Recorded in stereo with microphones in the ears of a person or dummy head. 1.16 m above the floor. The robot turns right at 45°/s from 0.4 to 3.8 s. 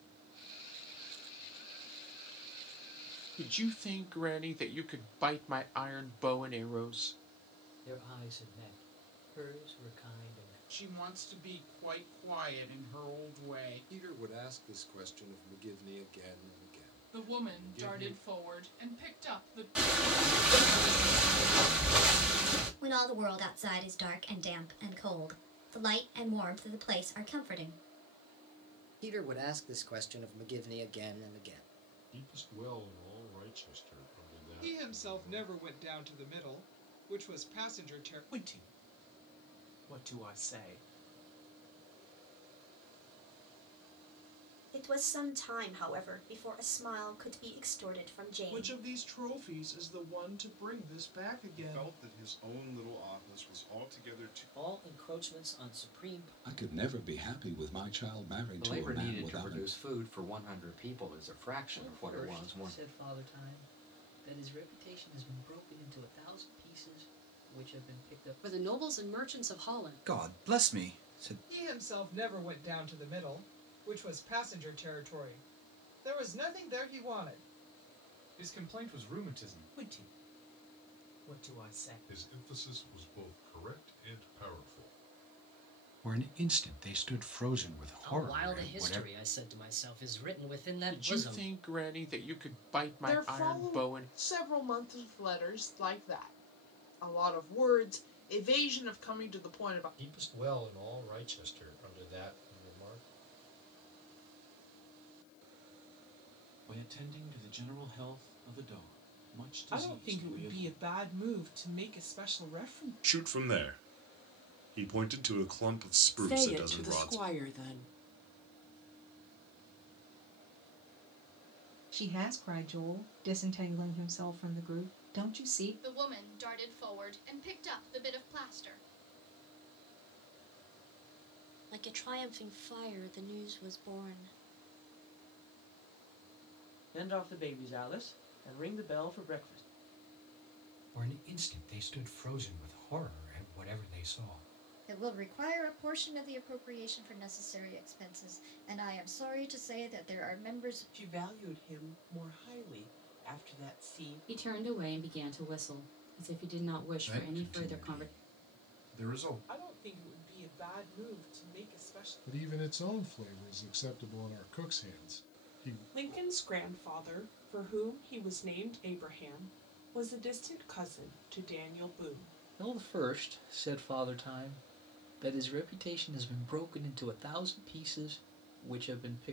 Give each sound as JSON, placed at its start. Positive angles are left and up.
{"t": 3.4, "sound": "a man speaking", "side_deg": 10, "distance_m": 0.6}
{"t": 7.8, "sound": "a man speaking", "side_deg": 5, "distance_m": 0.9}
{"t": 10.7, "sound": "a woman speaking", "side_deg": -80, "distance_m": 1.1}
{"t": 13.9, "sound": "a man speaking", "side_deg": -45, "distance_m": 0.7}
{"t": 17.1, "sound": "a woman speaking", "side_deg": -60, "distance_m": 1.5}
{"t": 19.8, "sound": "breathing", "side_deg": -5, "distance_m": 0.6}
{"t": 22.8, "sound": "a woman speaking", "side_deg": -60, "distance_m": 1.2}
{"t": 29.0, "sound": "a man speaking", "side_deg": -50, "distance_m": 0.6}
{"t": 32.1, "sound": "a man speaking", "side_deg": -50, "distance_m": 2.0}
{"t": 34.6, "sound": "a woman speaking", "side_deg": -40, "distance_m": 1.0}
{"t": 38.3, "sound": "a woman speaking", "side_deg": 0, "distance_m": 1.2}
{"t": 44.7, "sound": "a woman speaking", "side_deg": -60, "distance_m": 1.3}
{"t": 48.5, "sound": "a woman speaking", "side_deg": -65, "distance_m": 1.2}
{"t": 51.6, "sound": "a man speaking", "side_deg": -50, "distance_m": 1.1}
{"t": 54.5, "sound": "a man speaking", "side_deg": 0, "distance_m": 1.3}
{"t": 56.5, "sound": "a man speaking", "side_deg": -20, "distance_m": 0.6}
{"t": 58.6, "sound": "a man speaking", "side_deg": -15, "distance_m": 1.0}
{"t": 61.8, "sound": "a man speaking", "side_deg": -50, "distance_m": 1.8}
{"t": 68.4, "sound": "a woman speaking", "side_deg": -85, "distance_m": 1.0}
{"t": 70.1, "sound": "a man speaking", "side_deg": -60, "distance_m": 0.7}
{"t": 71.5, "sound": "a woman speaking", "side_deg": -25, "distance_m": 1.7}
{"t": 78.4, "sound": "a man speaking", "side_deg": -30, "distance_m": 1.6}
{"t": 79.8, "sound": "a woman speaking", "side_deg": 5, "distance_m": 1.1}
{"t": 82.1, "sound": "a man speaking", "side_deg": -45, "distance_m": 2.0}
{"t": 86.0, "sound": "a man speaking", "side_deg": -5, "distance_m": 0.6}
{"t": 88.0, "sound": "a man speaking", "side_deg": -45, "distance_m": 0.9}
{"t": 90.9, "sound": "a man speaking", "side_deg": -5, "distance_m": 0.6}
{"t": 93.0, "sound": "a woman speaking", "side_deg": 85, "distance_m": 0.6}
{"t": 100.0, "sound": "a man speaking", "side_deg": -45, "distance_m": 1.9}
{"t": 106.7, "sound": "a man speaking", "side_deg": -25, "distance_m": 1.1}
{"t": 109.7, "sound": "a woman speaking", "side_deg": -30, "distance_m": 1.0}
{"t": 113.0, "sound": "a man speaking", "side_deg": -75, "distance_m": 0.7}
{"t": 116.2, "sound": "a woman speaking", "side_deg": 5, "distance_m": 0.6}
{"t": 121.9, "sound": "a woman speaking", "side_deg": -70, "distance_m": 0.6}
{"t": 125.8, "sound": "a woman speaking", "side_deg": -55, "distance_m": 1.0}
{"t": 131.7, "sound": "a woman speaking", "side_deg": -45, "distance_m": 0.6}
{"t": 136.9, "sound": "a woman speaking", "side_deg": 35, "distance_m": 0.8}
{"t": 140.9, "sound": "a man speaking", "side_deg": -45, "distance_m": 2.0}
{"t": 144.9, "sound": "a woman speaking", "side_deg": -40, "distance_m": 0.8}
{"t": 150.9, "sound": "a woman speaking", "side_deg": -35, "distance_m": 1.8}
{"t": 154.3, "sound": "a woman speaking", "side_deg": -55, "distance_m": 1.8}
{"t": 157.1, "sound": "a man speaking", "side_deg": -55, "distance_m": 1.5}
{"t": 159.5, "sound": "a woman speaking", "side_deg": -15, "distance_m": 1.6}
{"t": 162.3, "sound": "a man speaking", "side_deg": 65, "distance_m": 0.9}
{"t": 165.9, "sound": "a woman speaking", "side_deg": -55, "distance_m": 1.5}
{"t": 172.6, "sound": "a man speaking", "side_deg": -25, "distance_m": 0.6}